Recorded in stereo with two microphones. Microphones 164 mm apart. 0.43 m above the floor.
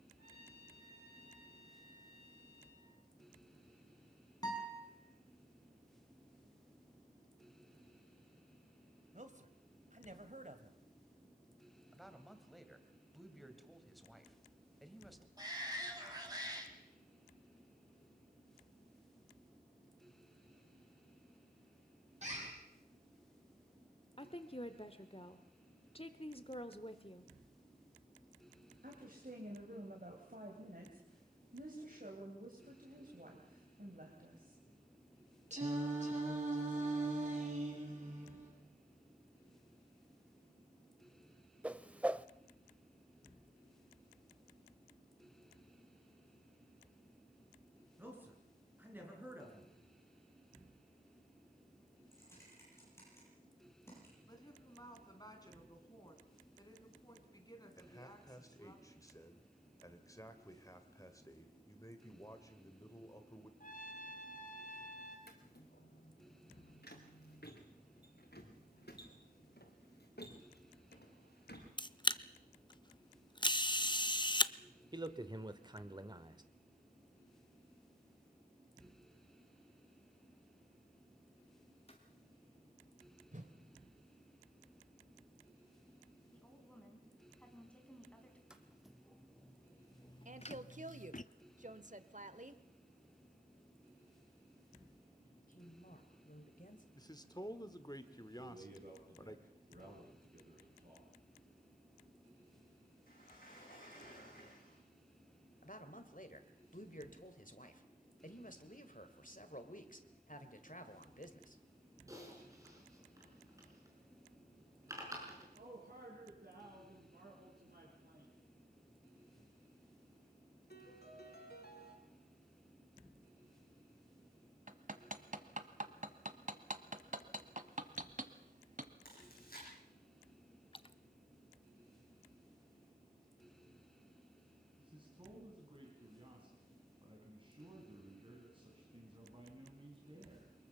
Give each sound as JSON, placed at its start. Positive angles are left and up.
{"t": 0.2, "sound": "a trumpet", "side_deg": 80, "distance_m": 8.0}
{"t": 4.4, "sound": "a guitar", "side_deg": 25, "distance_m": 4.5}
{"t": 9.1, "sound": "a man speaking", "side_deg": -50, "distance_m": 1.9}
{"t": 11.9, "sound": "a man speaking", "side_deg": 0, "distance_m": 2.5}
{"t": 15.4, "sound": "a shout", "side_deg": -25, "distance_m": 2.5}
{"t": 22.2, "sound": "a bird", "side_deg": -45, "distance_m": 4.5}
{"t": 24.2, "sound": "a woman speaking", "side_deg": 35, "distance_m": 1.0}
{"t": 28.8, "sound": "a woman speaking", "side_deg": -60, "distance_m": 3.0}
{"t": 35.5, "sound": "singing", "side_deg": -45, "distance_m": 5.5}
{"t": 41.6, "sound": "a whoosh", "side_deg": -10, "distance_m": 0.6}
{"t": 48.0, "sound": "a man speaking", "side_deg": -10, "distance_m": 5.5}
{"t": 52.1, "sound": "typing on a keyboard", "side_deg": 15, "distance_m": 9.5}
{"t": 54.3, "sound": "a woman speaking", "side_deg": 25, "distance_m": 3.5}
{"t": 57.8, "sound": "a man speaking", "side_deg": 20, "distance_m": 2.0}
{"t": 63.6, "sound": "a trumpet", "side_deg": 55, "distance_m": 2.5}
{"t": 65.3, "sound": "footsteps", "side_deg": 75, "distance_m": 2.5}
{"t": 71.8, "sound": "a camera shutter", "side_deg": 30, "distance_m": 0.5}
{"t": 74.9, "sound": "a man speaking", "side_deg": -25, "distance_m": 1.1}
{"t": 81.9, "sound": "footsteps", "side_deg": 35, "distance_m": 4.0}
{"t": 83.3, "sound": "a whoosh", "side_deg": -50, "distance_m": 2.0}
{"t": 86.3, "sound": "a woman speaking", "side_deg": 5, "distance_m": 4.0}
{"t": 88.5, "sound": "footsteps", "side_deg": -5, "distance_m": 1.5}
{"t": 90.2, "sound": "a woman speaking", "side_deg": -50, "distance_m": 1.2}
{"t": 95.2, "sound": "a woman speaking", "side_deg": 55, "distance_m": 2.5}
{"t": 97.0, "sound": "a man speaking", "side_deg": 25, "distance_m": 1.2}
{"t": 98.4, "sound": "a man speaking", "side_deg": -60, "distance_m": 7.0}
{"t": 103.1, "sound": "a sliding door", "side_deg": 55, "distance_m": 8.5}
{"t": 105.6, "sound": "a man speaking", "side_deg": 55, "distance_m": 1.9}
{"t": 112.1, "sound": "typing on a keyboard", "side_deg": -20, "distance_m": 5.5}
{"t": 115.5, "sound": "a man speaking", "side_deg": -80, "distance_m": 5.0}
{"t": 120.7, "sound": "a piano", "side_deg": 80, "distance_m": 2.5}
{"t": 124.7, "sound": "hammering", "side_deg": -50, "distance_m": 1.1}
{"t": 129.1, "sound": "chewing", "side_deg": 65, "distance_m": 7.5}
{"t": 130.7, "sound": "a splash", "side_deg": 35, "distance_m": 0.5}
{"t": 134.8, "sound": "a man speaking", "side_deg": -30, "distance_m": 3.0}